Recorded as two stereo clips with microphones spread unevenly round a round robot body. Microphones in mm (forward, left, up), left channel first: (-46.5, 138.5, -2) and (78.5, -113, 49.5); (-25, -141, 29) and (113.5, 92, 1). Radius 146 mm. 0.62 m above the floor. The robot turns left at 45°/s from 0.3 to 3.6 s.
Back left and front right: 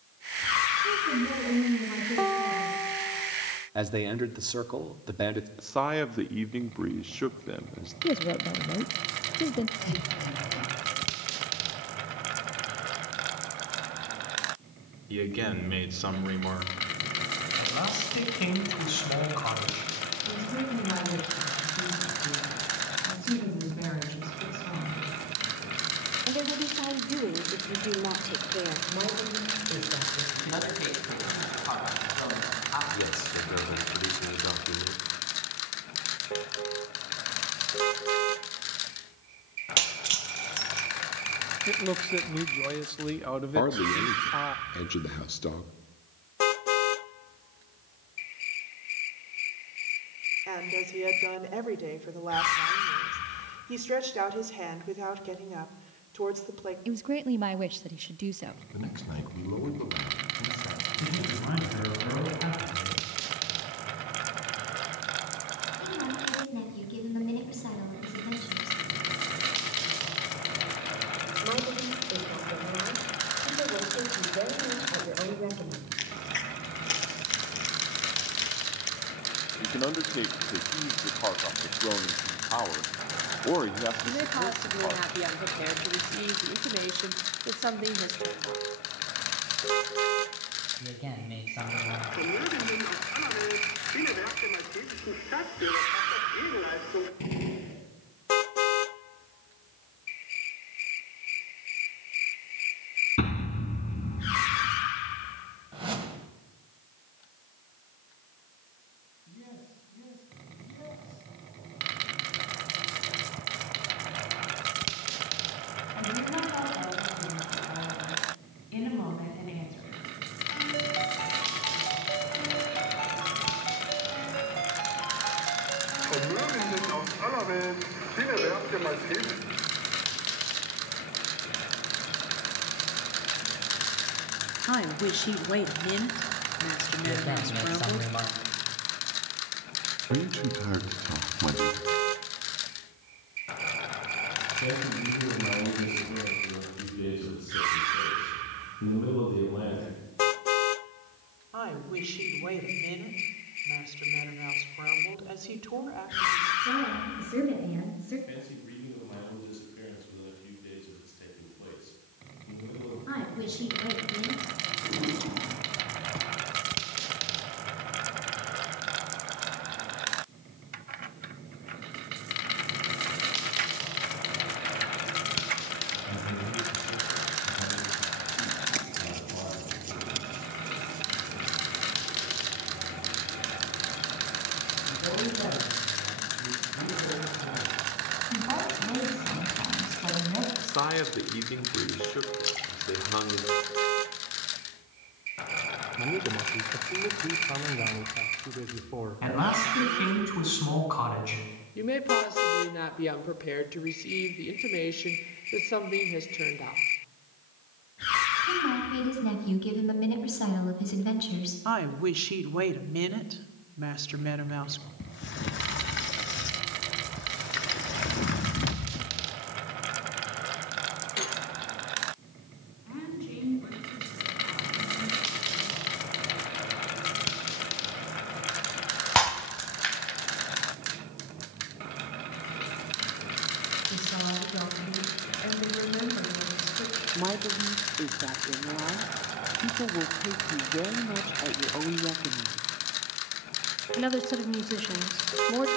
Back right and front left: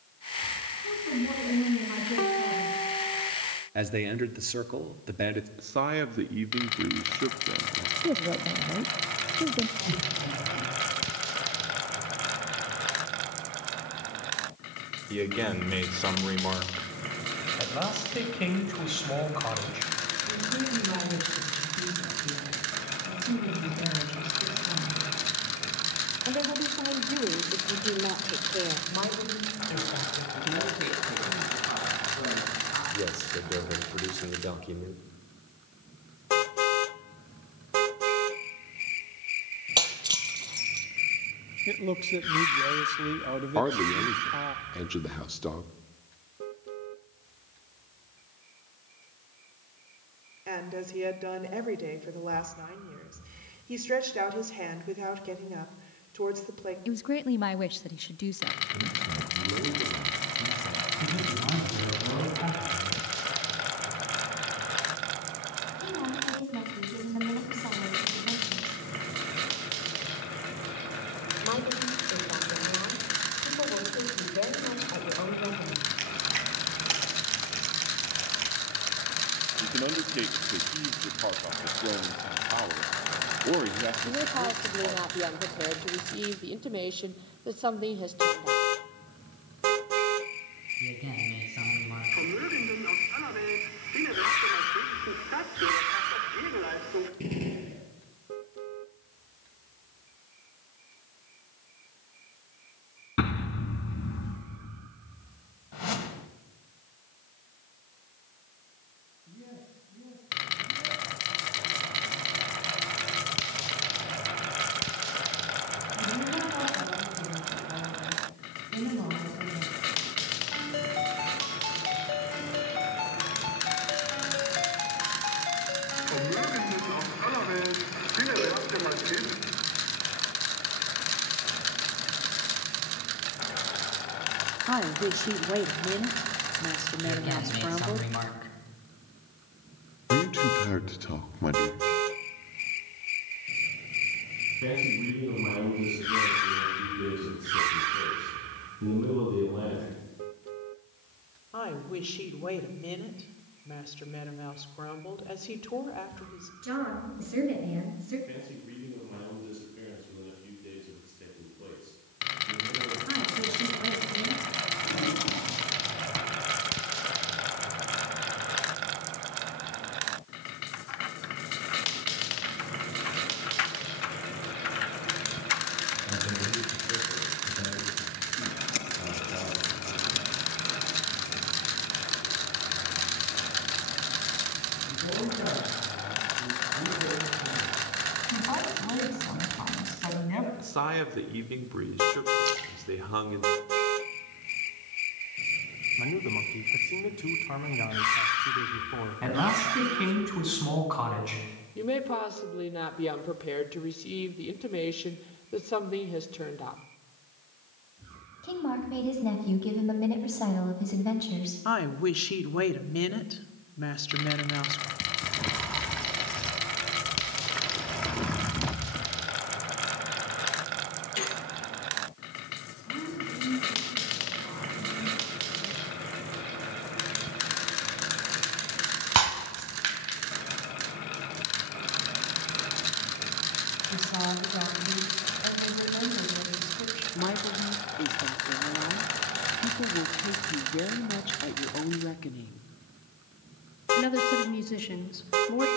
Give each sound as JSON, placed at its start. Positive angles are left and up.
{"t": 0.8, "sound": "a woman speaking", "azimuth_deg": -110, "distance_m": 6.5}
{"t": 2.2, "sound": "a guitar", "azimuth_deg": -160, "distance_m": 1.4}
{"t": 3.8, "sound": "a man speaking", "azimuth_deg": 15, "distance_m": 1.2}
{"t": 5.6, "sound": "a man speaking", "azimuth_deg": 35, "distance_m": 0.7}
{"t": 8.0, "sound": "a woman speaking", "azimuth_deg": 110, "distance_m": 0.7}
{"t": 9.8, "sound": "laughter", "azimuth_deg": 70, "distance_m": 4.0}
{"t": 15.1, "sound": "a man speaking", "azimuth_deg": -25, "distance_m": 2.0}
{"t": 17.6, "sound": "a man speaking", "azimuth_deg": 145, "distance_m": 3.5}
{"t": 20.3, "sound": "a woman speaking", "azimuth_deg": 35, "distance_m": 8.5}
{"t": 26.3, "sound": "a woman speaking", "azimuth_deg": 0, "distance_m": 1.9}
{"t": 28.9, "sound": "a woman speaking", "azimuth_deg": -125, "distance_m": 3.0}
{"t": 30.4, "sound": "a man speaking", "azimuth_deg": 120, "distance_m": 5.0}
{"t": 32.9, "sound": "a man speaking", "azimuth_deg": 125, "distance_m": 1.7}
{"t": 39.8, "sound": "breaking glass", "azimuth_deg": -20, "distance_m": 1.9}
{"t": 41.7, "sound": "a man speaking", "azimuth_deg": 35, "distance_m": 0.9}
{"t": 43.5, "sound": "a man speaking", "azimuth_deg": 145, "distance_m": 1.0}
{"t": 50.5, "sound": "a woman speaking", "azimuth_deg": 5, "distance_m": 2.5}
{"t": 56.9, "sound": "a woman speaking", "azimuth_deg": -125, "distance_m": 0.6}
{"t": 58.7, "sound": "a man speaking", "azimuth_deg": 100, "distance_m": 3.0}
{"t": 61.0, "sound": "a man speaking", "azimuth_deg": 75, "distance_m": 4.5}
{"t": 65.8, "sound": "a woman speaking", "azimuth_deg": 75, "distance_m": 5.5}
{"t": 71.4, "sound": "a woman speaking", "azimuth_deg": -130, "distance_m": 3.0}
{"t": 76.0, "sound": "a crack", "azimuth_deg": 65, "distance_m": 2.5}
{"t": 79.6, "sound": "a man speaking", "azimuth_deg": 65, "distance_m": 1.0}
{"t": 84.0, "sound": "a woman speaking", "azimuth_deg": -10, "distance_m": 1.2}
{"t": 90.8, "sound": "a man speaking", "azimuth_deg": 25, "distance_m": 4.0}
{"t": 92.1, "sound": "a man speaking", "azimuth_deg": 85, "distance_m": 1.7}
{"t": 97.2, "sound": "a gunshot", "azimuth_deg": 125, "distance_m": 4.0}
{"t": 103.2, "sound": "an explosion", "azimuth_deg": -175, "distance_m": 1.7}
{"t": 105.7, "sound": "a whoosh", "azimuth_deg": -140, "distance_m": 2.0}
{"t": 109.3, "sound": "a man speaking", "azimuth_deg": 130, "distance_m": 5.5}
{"t": 116.0, "sound": "a woman speaking", "azimuth_deg": 135, "distance_m": 4.5}
{"t": 120.5, "sound": "a ringtone", "azimuth_deg": -100, "distance_m": 1.5}
{"t": 126.0, "sound": "a man speaking", "azimuth_deg": 20, "distance_m": 3.5}
{"t": 128.4, "sound": "a cowbell", "azimuth_deg": 30, "distance_m": 8.0}
{"t": 134.7, "sound": "a woman speaking", "azimuth_deg": 130, "distance_m": 1.4}
{"t": 137.0, "sound": "a man speaking", "azimuth_deg": -165, "distance_m": 3.5}
{"t": 140.1, "sound": "a man speaking", "azimuth_deg": -80, "distance_m": 1.2}
{"t": 144.6, "sound": "a man speaking", "azimuth_deg": 90, "distance_m": 7.5}
{"t": 151.5, "sound": "a woman speaking", "azimuth_deg": -45, "distance_m": 2.0}
{"t": 156.6, "sound": "a woman speaking", "azimuth_deg": 35, "distance_m": 9.0}
{"t": 158.3, "sound": "a man speaking", "azimuth_deg": 125, "distance_m": 10.0}
{"t": 163.1, "sound": "a woman speaking", "azimuth_deg": 40, "distance_m": 8.5}
{"t": 164.8, "sound": "a drawer", "azimuth_deg": -135, "distance_m": 1.6}
{"t": 170.7, "sound": "keys jangling", "azimuth_deg": -125, "distance_m": 0.5}
{"t": 176.1, "sound": "a man speaking", "azimuth_deg": 135, "distance_m": 8.5}
{"t": 178.7, "sound": "a bird", "azimuth_deg": -130, "distance_m": 1.7}
{"t": 184.9, "sound": "a man speaking", "azimuth_deg": 115, "distance_m": 8.5}
{"t": 188.3, "sound": "a woman speaking", "azimuth_deg": -145, "distance_m": 5.0}
{"t": 190.6, "sound": "a man speaking", "azimuth_deg": 85, "distance_m": 1.8}
{"t": 192.4, "sound": "a splash", "azimuth_deg": 115, "distance_m": 2.0}
{"t": 196.0, "sound": "a man speaking", "azimuth_deg": -140, "distance_m": 1.7}
{"t": 199.2, "sound": "a man speaking", "azimuth_deg": 145, "distance_m": 5.5}
{"t": 201.8, "sound": "a woman speaking", "azimuth_deg": 165, "distance_m": 1.4}
{"t": 208.4, "sound": "a woman speaking", "azimuth_deg": 160, "distance_m": 3.5}
{"t": 211.7, "sound": "a woman speaking", "azimuth_deg": -90, "distance_m": 1.4}
{"t": 215.0, "sound": "a sliding door", "azimuth_deg": 150, "distance_m": 0.5}
{"t": 221.2, "sound": "a squeak", "azimuth_deg": 175, "distance_m": 1.7}
{"t": 222.9, "sound": "a woman speaking", "azimuth_deg": 155, "distance_m": 7.0}
{"t": 229.2, "sound": "breaking glass", "azimuth_deg": 30, "distance_m": 2.5}
{"t": 233.9, "sound": "a woman speaking", "azimuth_deg": 70, "distance_m": 4.0}
{"t": 237.2, "sound": "a woman speaking", "azimuth_deg": -155, "distance_m": 1.0}
{"t": 244.0, "sound": "a woman speaking", "azimuth_deg": -165, "distance_m": 1.1}